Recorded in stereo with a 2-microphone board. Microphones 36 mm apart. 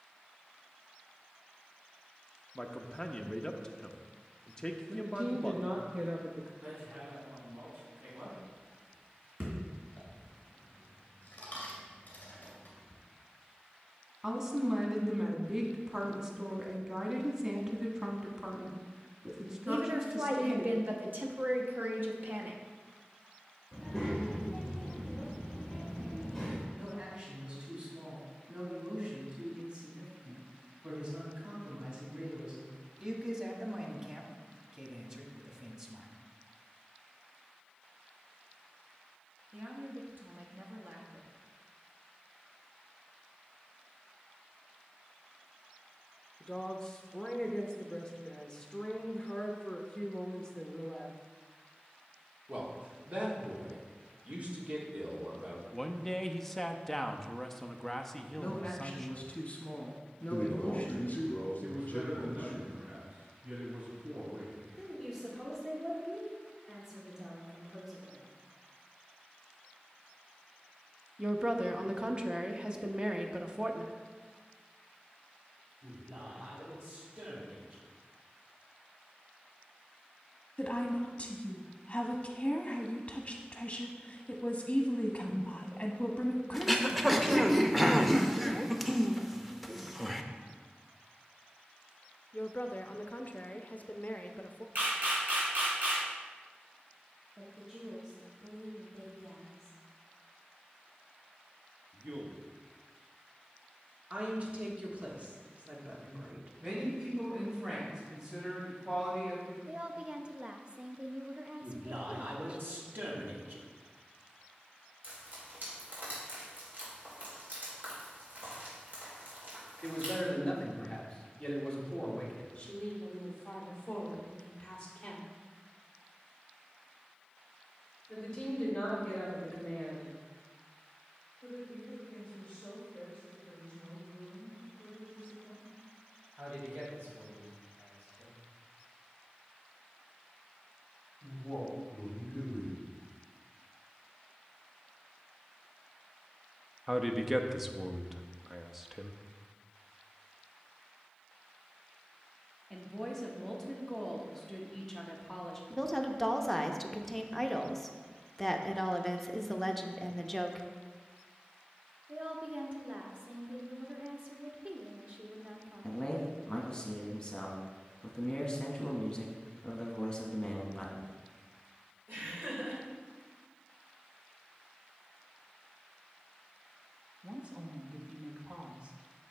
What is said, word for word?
My companion made up to him, and taking him by the button... did not get up at the... Allison landed them at a big department store and guided his aunt to the trunk department with instructions to stay. Even her flight had been but the temporary courage of panic. No action was too small, no emotion too insignificant for his uncompromising realism. Duke is at the mining camp, Kate answered with a faint smile. The Army of the Potomac never lacked it. The dog sprang against the breastband, strained hard for a few moments, then relaxed. Well, that boy used to get ill about... One day he sat down to rest on a grassy hill. No action was too small. No emotion too gross. It was better than nothing, perhaps. Yet it was a poor way. Didn't you suppose they would be? Answered the dog composedly. Your brother, on the contrary, has been married but a fortnight. You lie, I will exterminate you. Did I not to you? Have a care how you touch the treasure. It was evilly come by, and will bring a curse. Your brother, on the contrary, has been married but a fortnight. But the jewels that gleam with baby eyes. You. I am to take your place. Many people in France consider equality of... They all began to laugh, saying they knew her answer. You lie, I will exterminate you. It was better than nothing, perhaps, yet it was a poor awakening. She leaned a little farther forward and passed Ken. But the team did not get out of the command. Could it be that things were so fierce that there was no room for the physical? How did he get this way? What will he do? How did he get this wound? I asked him. And boys of molten gold stood each on a polished... Built out of doll's eyes to contain idols. That, at all events, is the legend and the joke. They all began to laugh, saying they knew what her answer would be, and she would not come. And later, Michael seated himself with the mere sensual music of the voice of the man in button. Once only did he make pause,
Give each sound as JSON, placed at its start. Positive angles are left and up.
{"t": 2.5, "sound": "a man speaking", "side_deg": 20, "distance_m": 0.5}
{"t": 4.9, "sound": "a woman speaking", "side_deg": -35, "distance_m": 0.6}
{"t": 6.6, "sound": "hammering", "side_deg": -85, "distance_m": 3.0}
{"t": 10.0, "sound": "a dropped coin", "side_deg": 45, "distance_m": 2.0}
{"t": 14.2, "sound": "a woman speaking", "side_deg": -15, "distance_m": 1.3}
{"t": 19.7, "sound": "a woman speaking", "side_deg": -50, "distance_m": 1.0}
{"t": 23.7, "sound": "a child speaking", "side_deg": 5, "distance_m": 1.9}
{"t": 26.7, "sound": "a man speaking", "side_deg": -45, "distance_m": 3.0}
{"t": 33.0, "sound": "a man speaking", "side_deg": -20, "distance_m": 1.4}
{"t": 39.5, "sound": "a woman speaking", "side_deg": -50, "distance_m": 1.3}
{"t": 46.4, "sound": "a woman speaking", "side_deg": 15, "distance_m": 0.7}
{"t": 52.5, "sound": "a man speaking", "side_deg": -40, "distance_m": 1.5}
{"t": 55.7, "sound": "a man speaking", "side_deg": 10, "distance_m": 0.5}
{"t": 58.4, "sound": "a man speaking", "side_deg": 40, "distance_m": 1.1}
{"t": 60.3, "sound": "a man speaking", "side_deg": 55, "distance_m": 1.5}
{"t": 61.6, "sound": "a man speaking", "side_deg": -45, "distance_m": 3.0}
{"t": 64.8, "sound": "a woman speaking", "side_deg": -10, "distance_m": 1.7}
{"t": 71.2, "sound": "a woman speaking", "side_deg": -25, "distance_m": 0.7}
{"t": 75.8, "sound": "a man speaking", "side_deg": -70, "distance_m": 3.5}
{"t": 80.6, "sound": "a woman speaking", "side_deg": 35, "distance_m": 0.8}
{"t": 86.5, "sound": "throat clearing", "side_deg": -5, "distance_m": 0.6}
{"t": 92.3, "sound": "a woman speaking", "side_deg": 50, "distance_m": 0.6}
{"t": 94.8, "sound": "a camera shutter", "side_deg": -65, "distance_m": 3.5}
{"t": 97.4, "sound": "a woman speaking", "side_deg": -15, "distance_m": 1.4}
{"t": 101.9, "sound": "a man speaking", "side_deg": -60, "distance_m": 0.9}
{"t": 104.1, "sound": "a woman speaking", "side_deg": -40, "distance_m": 1.5}
{"t": 106.6, "sound": "a man speaking", "side_deg": -15, "distance_m": 3.0}
{"t": 109.7, "sound": "a woman speaking", "side_deg": -25, "distance_m": 0.6}
{"t": 111.6, "sound": "a man speaking", "side_deg": -65, "distance_m": 1.6}
{"t": 115.0, "sound": "frying", "side_deg": -55, "distance_m": 3.0}
{"t": 119.8, "sound": "a man speaking", "side_deg": 25, "distance_m": 1.5}
{"t": 122.5, "sound": "a woman speaking", "side_deg": 25, "distance_m": 2.5}
{"t": 128.1, "sound": "a woman speaking", "side_deg": 25, "distance_m": 3.0}
{"t": 131.4, "sound": "a woman speaking", "side_deg": 30, "distance_m": 3.5}
{"t": 136.4, "sound": "a man speaking", "side_deg": -65, "distance_m": 3.5}
{"t": 141.2, "sound": "a man speaking", "side_deg": 45, "distance_m": 3.5}
{"t": 146.9, "sound": "a man speaking", "side_deg": -5, "distance_m": 0.5}
{"t": 152.7, "sound": "a woman speaking", "side_deg": 10, "distance_m": 1.0}
{"t": 155.7, "sound": "a woman speaking", "side_deg": 10, "distance_m": 0.6}
{"t": 162.1, "sound": "a woman speaking", "side_deg": -45, "distance_m": 1.2}
{"t": 165.8, "sound": "a man speaking", "side_deg": 30, "distance_m": 1.1}
{"t": 172.1, "sound": "laughter", "side_deg": -70, "distance_m": 2.5}
{"t": 177.2, "sound": "a woman speaking", "side_deg": -25, "distance_m": 1.0}